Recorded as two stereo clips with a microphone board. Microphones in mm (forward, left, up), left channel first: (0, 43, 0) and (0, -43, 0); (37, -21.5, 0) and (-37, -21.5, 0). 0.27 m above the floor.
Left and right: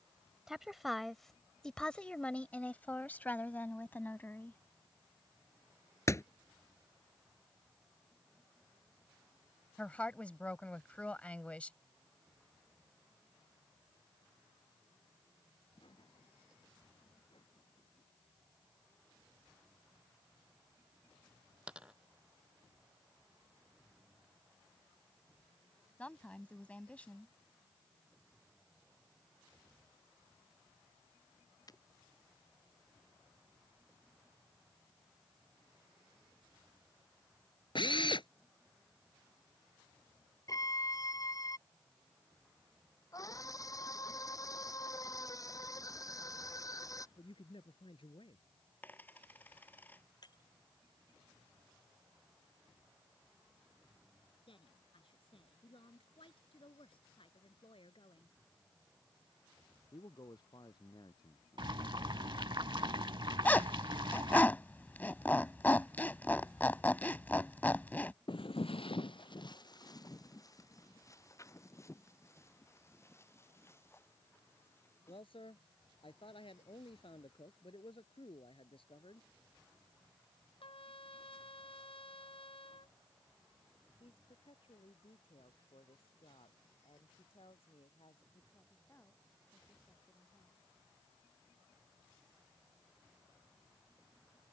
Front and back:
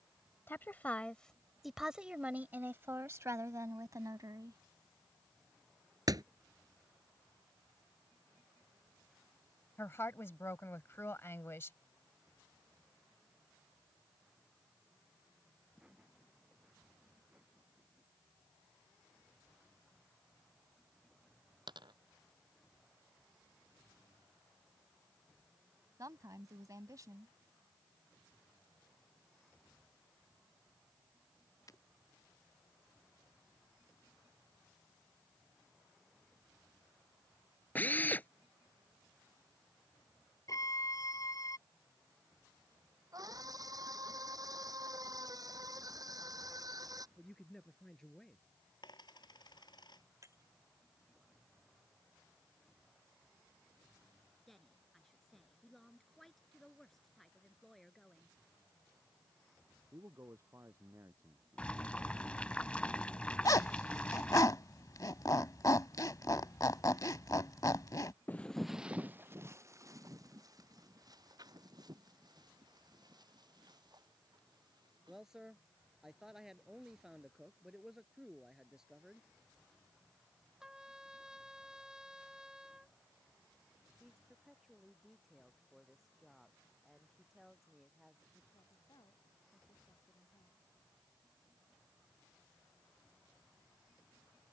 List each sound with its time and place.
0.5 s a woman speaking: 10° right; by 4.6 s 155° left
6.1 s a door slam: 145° left
9.8 s a woman speaking: 25° left
15.6 s laughter: 100° left
21.7 s a dropped coin: 170° right
26.0 s a woman speaking: 160° left
31.7 s breaking glass: 45° left
37.8 s a drill: 65° left
40.5 s a violin: 40° left
43.1 s a scream: 140° left
47.2 s a man speaking: 85° left
48.8 s a dropped coin: 20° left
50.2 s breaking glass: 130° left
54.5 s a woman speaking: 85° left
59.9 s a man speaking: 125° left
61.6 s boiling: 75° right
63.5 s a zipper: 25° left
68.3 s footsteps: 65° left; by 75.2 s 155° left
75.1 s a man speaking: 95° left
80.6 s a trumpet: 100° left
84.0 s a woman speaking: 90° left
88.5 s a woman speaking: 30° left